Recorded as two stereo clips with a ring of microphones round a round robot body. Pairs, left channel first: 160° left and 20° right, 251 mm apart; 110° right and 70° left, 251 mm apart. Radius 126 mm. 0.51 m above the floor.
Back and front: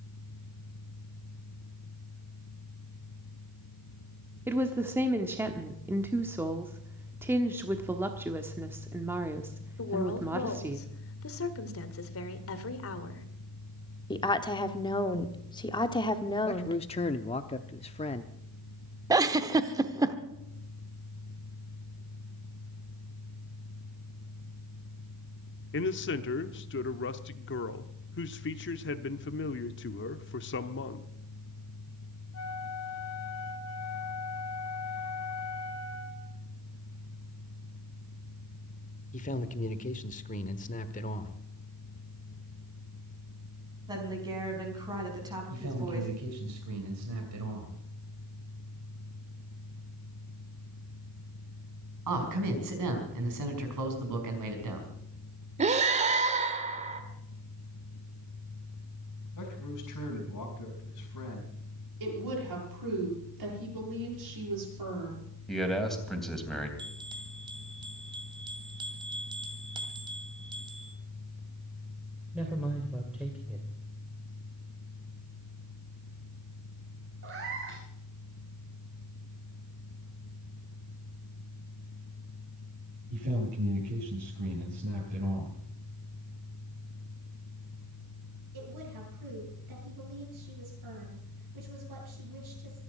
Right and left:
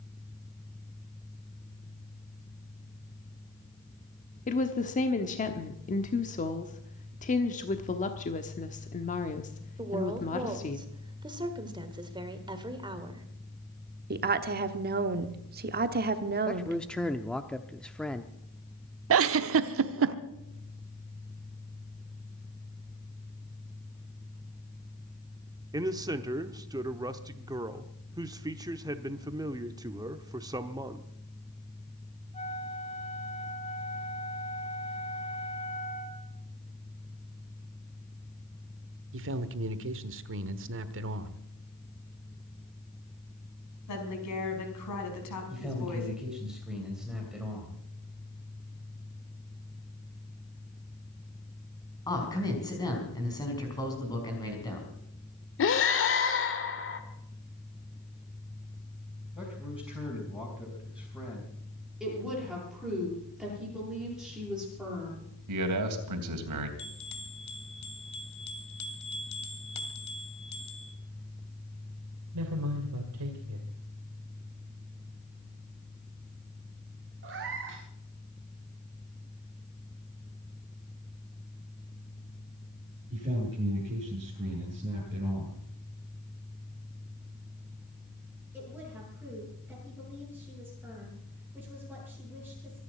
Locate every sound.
4.5 s a woman speaking: 95° right, 1.2 m
9.8 s a woman speaking: 140° left, 2 m
14.1 s a woman speaking: 95° left, 1.2 m
16.4 s a man speaking: 165° left, 0.7 m
19.1 s a giggle: 50° left, 0.8 m
25.7 s a man speaking: 140° left, 0.9 m
32.3 s a flute: straight behind, 2 m
39.1 s a man speaking: 100° left, 1.3 m
43.9 s a woman speaking: 95° right, 5 m
45.5 s a man speaking: 20° right, 3 m
52.1 s a man speaking: 35° right, 5 m
55.6 s breathing: 80° right, 1.7 m
59.4 s a man speaking: straight behind, 4.5 m
62.0 s a woman speaking: 20° right, 9.5 m
65.5 s a man speaking: 70° left, 3 m
66.8 s a bell: 95° right, 2 m
72.3 s a man speaking: 60° left, 2.5 m
77.2 s a cat meowing: 25° left, 4 m
83.1 s a man speaking: 5° right, 9.5 m
88.5 s a woman speaking: 15° right, 9.5 m